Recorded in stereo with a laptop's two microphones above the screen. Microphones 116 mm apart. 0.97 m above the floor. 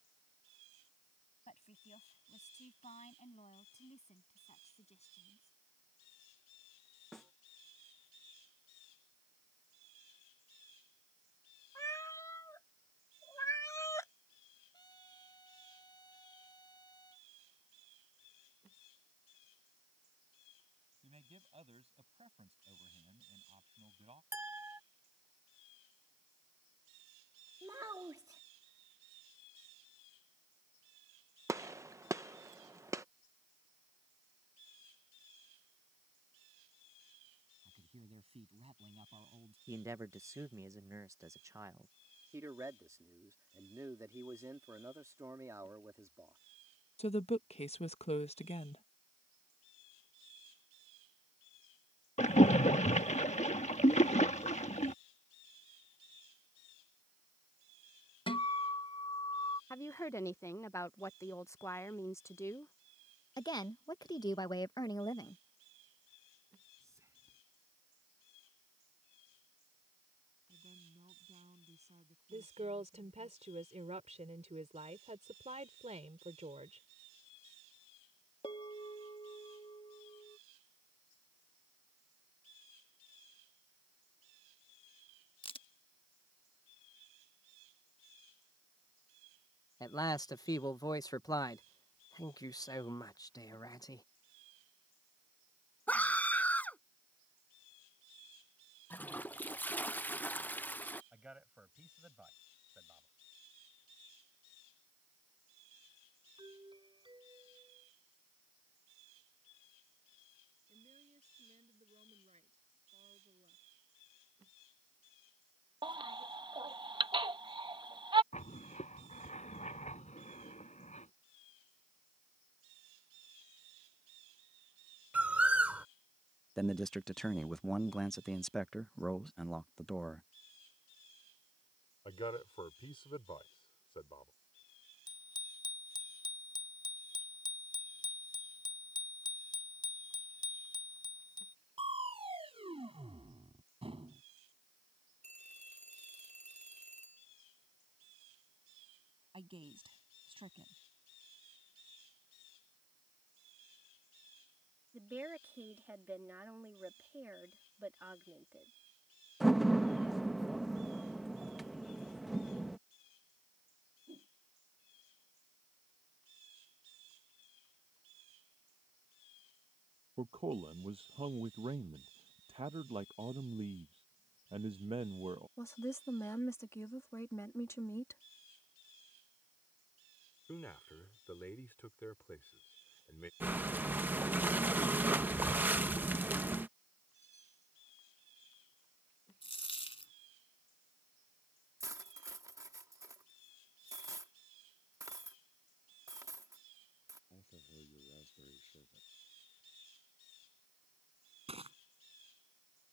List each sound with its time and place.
1.5 s a woman speaking: 85° left; by 5.6 s 65° left (ahead or behind)
7.1 s a snare drum: centre (ahead or behind)
11.8 s a cat meowing: 25° left (ahead or behind)
14.7 s a trumpet: 35° left (ahead or behind)
21.0 s a man speaking: 65° right (ahead or behind)
24.3 s a clink: 20° right (ahead or behind)
27.6 s a child speaking: 30° right (ahead or behind)
31.5 s a gunshot: 25° right (ahead or behind)
37.6 s a man speaking: 60° right (ahead or behind)
39.7 s a man speaking: 25° right (ahead or behind)
42.3 s a man speaking: 25° right (ahead or behind)
47.0 s a woman speaking: 65° left (ahead or behind)
52.2 s a splash: 75° left (ahead or behind)
58.3 s a guitar: 50° left (ahead or behind)
59.7 s a woman speaking: 25° left (ahead or behind)
63.4 s a woman speaking: 35° left (ahead or behind)
66.8 s whispering: 25° right (ahead or behind)
70.5 s a woman speaking: 70° right (ahead or behind)
72.3 s a woman speaking: 80° right
78.4 s a bell: 50° left (ahead or behind)
85.4 s a crack: 50° left (ahead or behind)
89.8 s a man speaking: 35° left (ahead or behind)
95.9 s a scream: 15° left (ahead or behind)
98.9 s a toilet flushing: 15° left (ahead or behind)
101.1 s a man speaking: 10° right (ahead or behind)
106.4 s a doorbell: 45° right (ahead or behind)
110.7 s a woman speaking: 75° right (ahead or behind)
115.8 s a baby crying: 45° right (ahead or behind)
118.3 s writing: 80° left
125.1 s a bird: 15° right (ahead or behind)
126.6 s a man speaking: 5° left (ahead or behind)
132.1 s a man speaking: 50° left (ahead or behind)
135.1 s a bicycle bell: 40° left (ahead or behind)
141.8 s crushing: 55° right (ahead or behind)
145.2 s a phone ringing: 85° right
149.3 s a woman speaking: 50° right (ahead or behind)
154.9 s a woman speaking: 15° right (ahead or behind)
159.4 s a door slam: centre (ahead or behind)
164.1 s a whoosh: 85° right
170.2 s a man speaking: 55° right (ahead or behind)
175.6 s a woman speaking: 25° left (ahead or behind)
180.5 s a man speaking: 15° left (ahead or behind)
183.4 s breathing: 15° right (ahead or behind)
187.2 s a chime: 70° left (ahead or behind)
189.4 s a dropped coin: 55° left (ahead or behind)
191.8 s cutlery clinking: 30° right (ahead or behind)
197.3 s a man speaking: 60° left (ahead or behind)
201.5 s crushing: 55° right (ahead or behind)